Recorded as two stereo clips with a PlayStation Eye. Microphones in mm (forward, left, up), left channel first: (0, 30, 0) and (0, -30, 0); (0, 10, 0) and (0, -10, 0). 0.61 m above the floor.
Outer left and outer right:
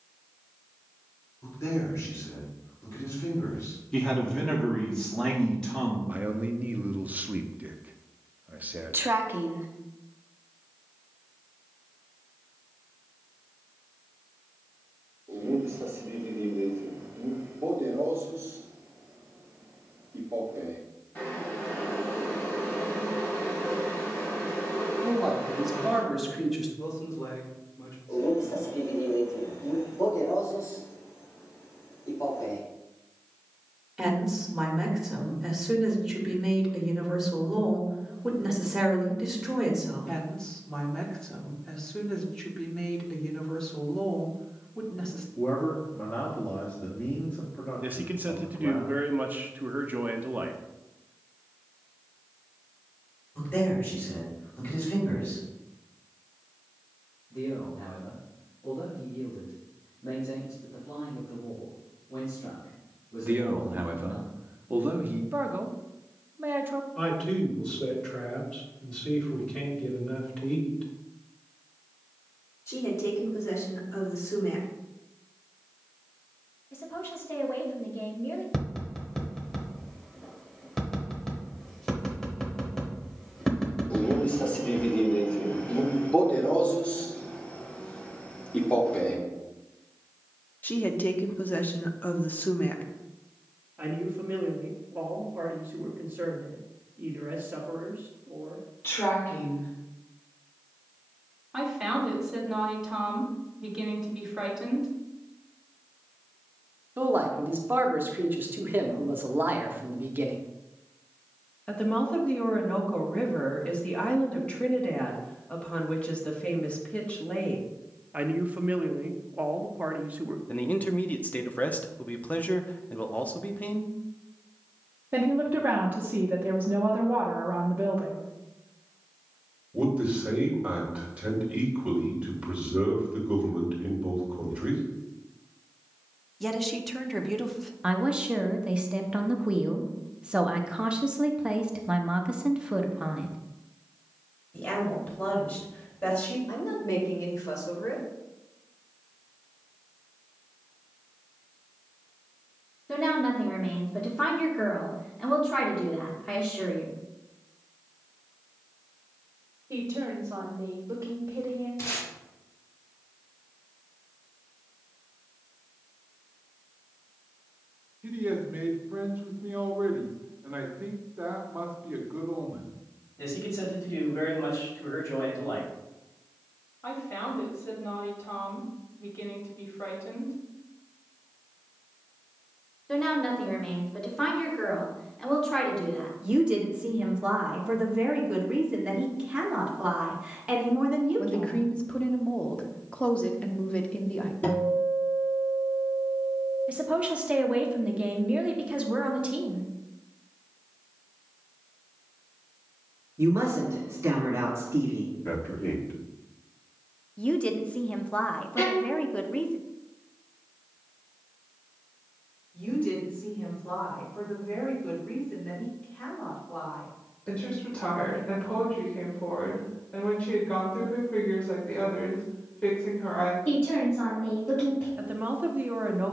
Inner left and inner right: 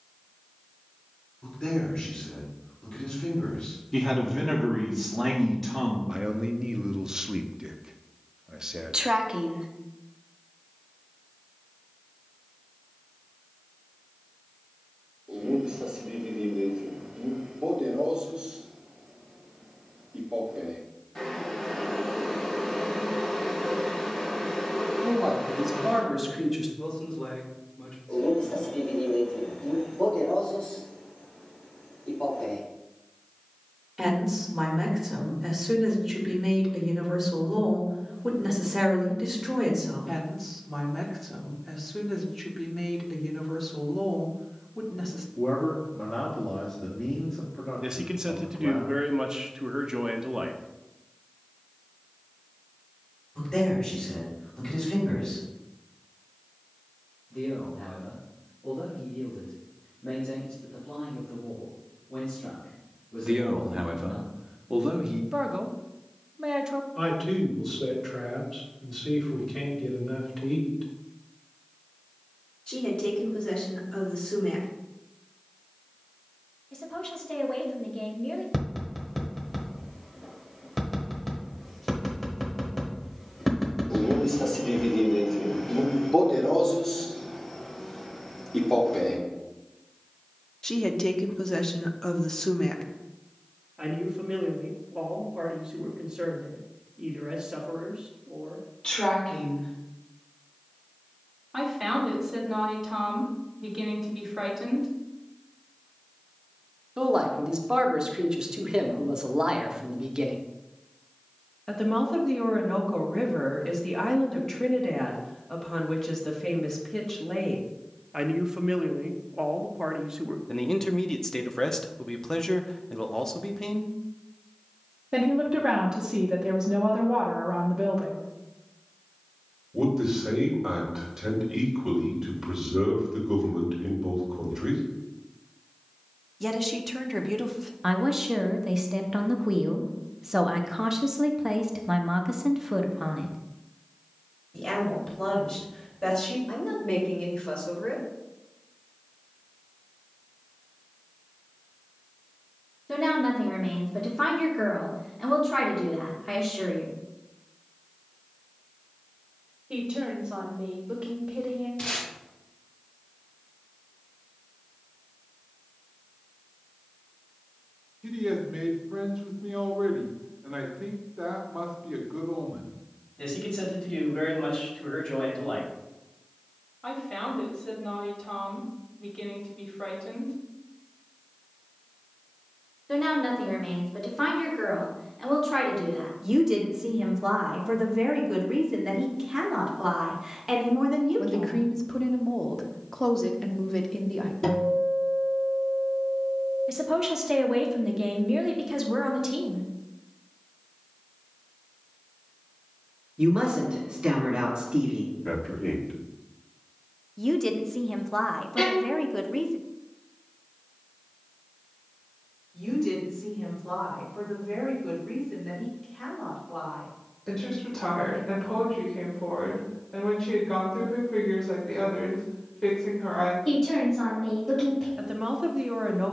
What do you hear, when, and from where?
1.4 s a man speaking: 60° left (ahead or behind), 2 m
3.9 s a man speaking: 15° left (ahead or behind), 1.1 m
6.1 s a man speaking: 25° right (ahead or behind), 0.6 m
8.9 s a woman speaking: 40° right (ahead or behind), 0.7 m
15.3 s a man speaking: 40° right (ahead or behind), 1.5 m
21.1 s boiling: 35° left (ahead or behind), 3 m
25.0 s a man speaking: centre (ahead or behind), 1.5 m
26.8 s a man speaking: 60° left (ahead or behind), 1.8 m
28.1 s a man speaking: 70° left (ahead or behind), 3 m
34.0 s a woman speaking: 5° right (ahead or behind), 2 m
40.1 s a woman speaking: 10° left (ahead or behind), 1.3 m
45.4 s a man speaking: 25° left (ahead or behind), 1.4 m
47.8 s a man speaking: 30° right (ahead or behind), 0.6 m
53.4 s a man speaking: 40° left (ahead or behind), 3.5 m
57.3 s a man speaking: 75° left (ahead or behind), 3 m
63.2 s a man speaking: 30° right (ahead or behind), 0.9 m
65.3 s a man speaking: 35° right (ahead or behind), 0.7 m
67.0 s a man speaking: 20° left (ahead or behind), 3 m
72.7 s a woman speaking: 60° left (ahead or behind), 2.5 m
76.7 s a woman speaking: 45° left (ahead or behind), 1.4 m
78.5 s tapping: 10° left (ahead or behind), 1.1 m
83.9 s a man speaking: 20° left (ahead or behind), 1.3 m
90.6 s a woman speaking: 30° left (ahead or behind), 0.7 m
93.8 s a man speaking: 30° right (ahead or behind), 1.4 m
98.8 s a woman speaking: 45° left (ahead or behind), 1.9 m
101.5 s a woman speaking: 10° right (ahead or behind), 1.9 m
107.0 s a man speaking: 35° right (ahead or behind), 0.9 m
111.7 s a woman speaking: 20° left (ahead or behind), 1.2 m
118.1 s a man speaking: 25° right (ahead or behind), 0.6 m
120.5 s a man speaking: 25° left (ahead or behind), 0.6 m
125.1 s a woman speaking: 30° right (ahead or behind), 1.0 m
129.7 s a man speaking: 20° right (ahead or behind), 2 m
136.4 s a woman speaking: centre (ahead or behind), 0.7 m
137.8 s a woman speaking: 15° right (ahead or behind), 0.7 m
144.5 s a woman speaking: 30° left (ahead or behind), 2.5 m
146.5 s a woman speaking: 70° left (ahead or behind), 1.9 m
152.9 s a woman speaking: 20° left (ahead or behind), 1.4 m
159.7 s a woman speaking: 60° right (ahead or behind), 1.5 m
161.8 s tape being pulled: 60° left (ahead or behind), 2 m
168.0 s a man speaking: 30° right (ahead or behind), 1.0 m
173.2 s a man speaking: 60° left (ahead or behind), 3.5 m
176.8 s a woman speaking: 50° left (ahead or behind), 2.5 m
182.9 s a woman speaking: 10° left (ahead or behind), 1.3 m
186.2 s a woman speaking: 15° right (ahead or behind), 1.6 m
191.2 s a woman speaking: 20° left (ahead or behind), 0.8 m
194.4 s a guitar: 30° left (ahead or behind), 1.9 m
196.7 s a woman speaking: 20° right (ahead or behind), 0.9 m
203.2 s a man speaking: 50° right (ahead or behind), 1.7 m
205.2 s a man speaking: 40° left (ahead or behind), 1.6 m
207.2 s a woman speaking: 20° left (ahead or behind), 0.6 m
208.6 s a violin: 45° left (ahead or behind), 1.2 m
212.5 s a woman speaking: 25° left (ahead or behind), 3 m
217.3 s a woman speaking: 20° left (ahead or behind), 1.6 m
223.4 s a woman speaking: 35° left (ahead or behind), 3 m
225.0 s a woman speaking: 30° right (ahead or behind), 0.8 m